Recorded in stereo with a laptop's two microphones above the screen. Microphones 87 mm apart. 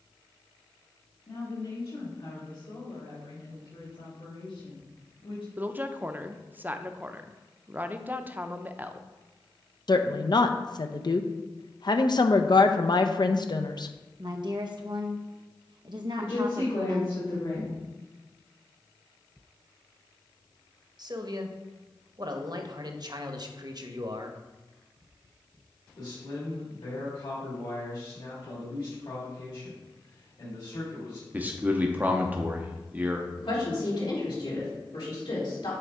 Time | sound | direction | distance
1.3 | a woman speaking | 65° left (ahead or behind) | 2.5 m
5.6 | a woman speaking | 20° right (ahead or behind) | 0.6 m
9.9 | a woman speaking | 55° left (ahead or behind) | 0.5 m
14.2 | a woman speaking | 55° right (ahead or behind) | 0.9 m
16.2 | a woman speaking | 75° left (ahead or behind) | 3 m
21.0 | a man speaking | 50° right (ahead or behind) | 1.0 m
26.0 | a man speaking | 75° left (ahead or behind) | 3 m
31.3 | a man speaking | 20° right (ahead or behind) | 0.7 m
33.4 | a woman speaking | 70° left (ahead or behind) | 3.5 m